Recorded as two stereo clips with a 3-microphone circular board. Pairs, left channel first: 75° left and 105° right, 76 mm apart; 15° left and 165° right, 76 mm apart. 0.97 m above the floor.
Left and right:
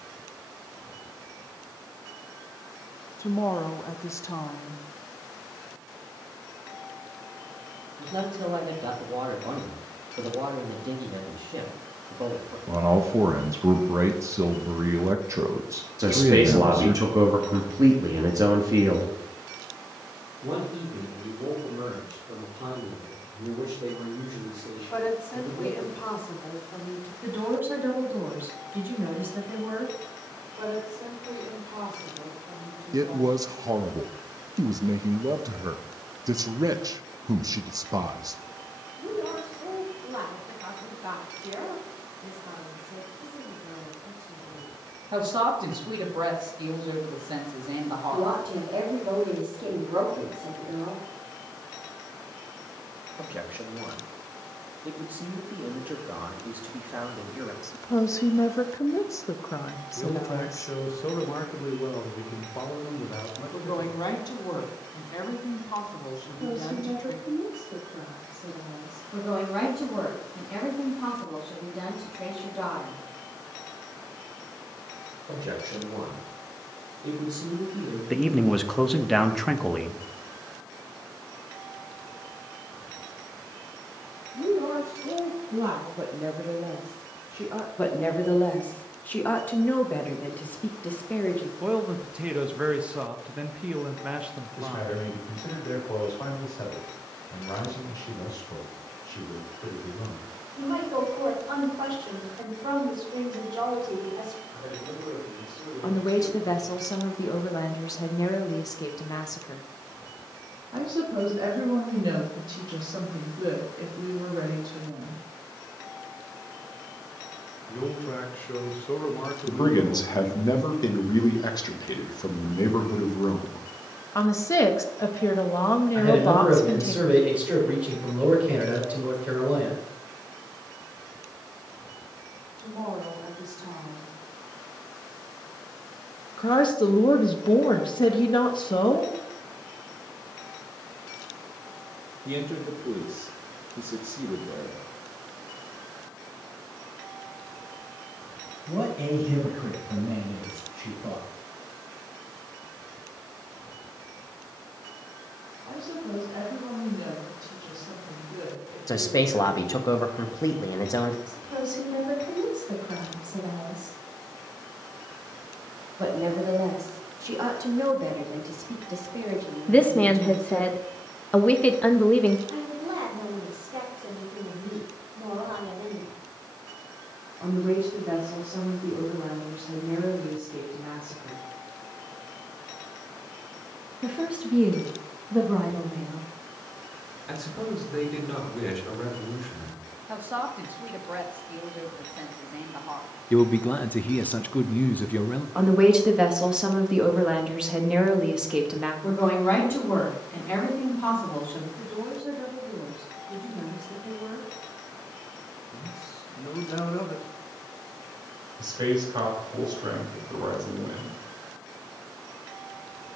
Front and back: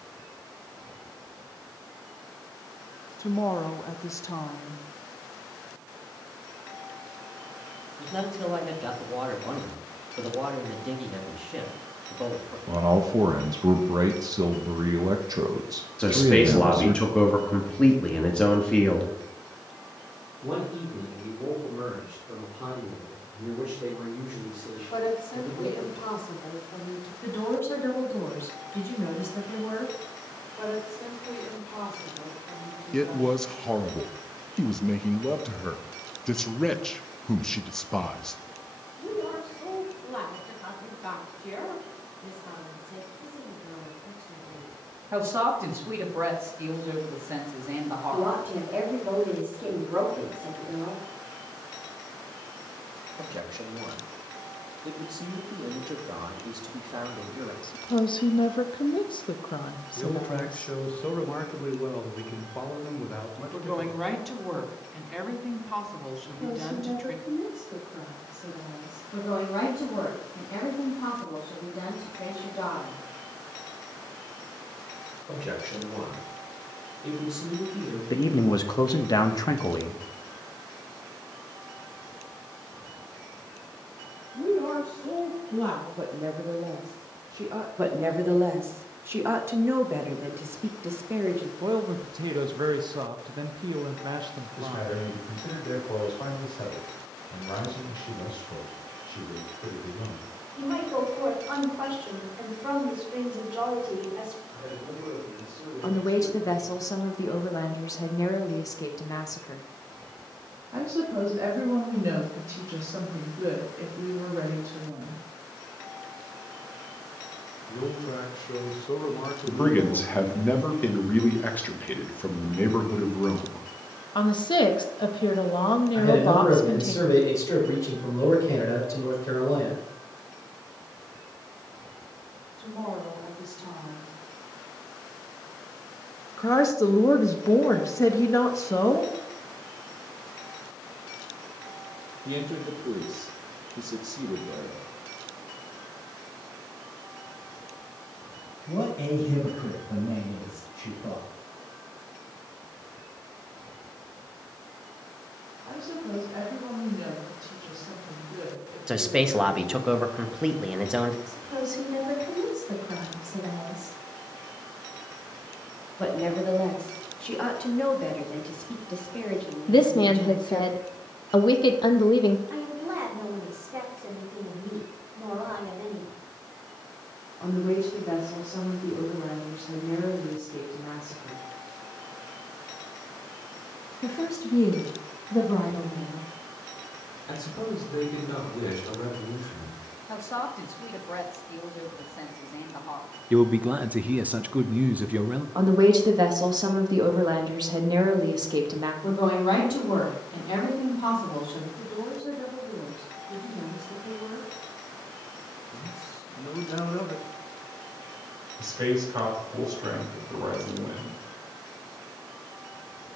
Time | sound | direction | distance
3.2 | a woman speaking | 40° left | 0.7 m
8.0 | a man speaking | 85° right | 1.6 m
12.7 | a man speaking | 145° right | 0.6 m
16.0 | a man speaking | 65° right | 1.1 m
20.4 | a man speaking | 85° right | 2.5 m
24.9 | a woman speaking | 10° left | 1.8 m
27.2 | a woman speaking | 45° right | 2.5 m
30.6 | a woman speaking | 75° right | 3 m
32.9 | a man speaking | 70° right | 0.6 m
39.0 | a woman speaking | 65° right | 3 m
45.1 | a woman speaking | 110° right | 2 m
48.1 | a woman speaking | 100° right | 1.8 m
53.2 | a man speaking | 170° right | 1.4 m
57.6 | a woman speaking | 25° left | 0.6 m
60.0 | a man speaking | 80° left | 1.1 m
63.5 | a woman speaking | 105° left | 1.4 m
66.2 | a woman speaking | 85° right | 4 m
69.1 | a woman speaking | 20° right | 2 m
75.3 | a man speaking | 80° right | 4 m
78.1 | a man speaking | 15° right | 0.8 m
84.3 | a woman speaking | 55° right | 4.5 m
86.0 | a woman speaking | 150° right | 0.8 m
87.8 | a woman speaking | 140° left | 1.3 m
91.6 | a man speaking | straight behind | 0.6 m
94.6 | a man speaking | 35° left | 2 m
100.6 | a woman speaking | 90° right | 4 m
104.5 | a man speaking | 100° right | 3.5 m
105.8 | a woman speaking | 45° left | 1.1 m
110.7 | a woman speaking | 120° right | 2 m
117.7 | a man speaking | 15° left | 1.3 m
119.5 | a man speaking | 80° left | 1.1 m
124.2 | a woman speaking | 25° left | 1.0 m
126.0 | a man speaking | 30° right | 3.5 m
132.6 | a woman speaking | 70° right | 3 m
136.4 | a woman speaking | 65° left | 1.1 m
142.2 | a man speaking | 150° right | 1.2 m
148.7 | a man speaking | 40° right | 4 m
155.7 | a woman speaking | 125° right | 3 m
158.9 | a man speaking | 115° left | 0.9 m
161.3 | a woman speaking | 125° right | 3 m
166.0 | a woman speaking | 60° right | 1.7 m
169.7 | a woman speaking | 5° left | 0.7 m
172.5 | a woman speaking | 110° right | 2.5 m
177.4 | a woman speaking | 40° right | 2.0 m
184.0 | a woman speaking | 30° right | 1.2 m
187.3 | a man speaking | 15° right | 2.5 m
190.1 | a woman speaking | 40° right | 1.3 m
193.3 | a man speaking | 135° left | 0.5 m
195.6 | a woman speaking | 175° left | 1.3 m
199.0 | a woman speaking | 10° left | 2.5 m
201.8 | a woman speaking | 35° right | 2.0 m
205.7 | a man speaking | 50° left | 1.2 m
208.6 | a man speaking | 125° right | 3 m